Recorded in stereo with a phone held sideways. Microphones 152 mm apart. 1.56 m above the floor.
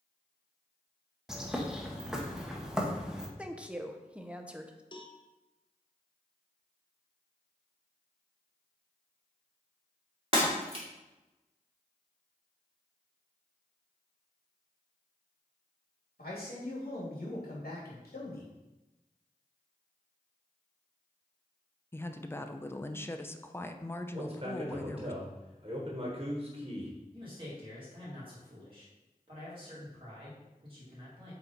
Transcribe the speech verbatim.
"Thank you," he answered. If I send you home, you will come back and kill me. He hunted about a little and showed us a quiet marginal Once back pool at the where there was. hotel, I opened my coupe ski. You mistake, dearest. I am not so foolish. But I have a certain pride, which you cannot blame.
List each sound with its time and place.
1.3 s a bird: 5° right (ahead or behind), 1.0 m
3.4 s a woman speaking: 5° right (ahead or behind), 0.7 m
4.9 s a cowbell: 35° left (ahead or behind), 0.7 m
10.3 s breaking glass: 40° right (ahead or behind), 2.5 m
16.2 s a man speaking: 80° left, 3 m
21.9 s a woman speaking: 15° left (ahead or behind), 0.5 m
24.1 s a man speaking: 35° right (ahead or behind), 1.4 m
27.1 s a man speaking: 35° right (ahead or behind), 3.5 m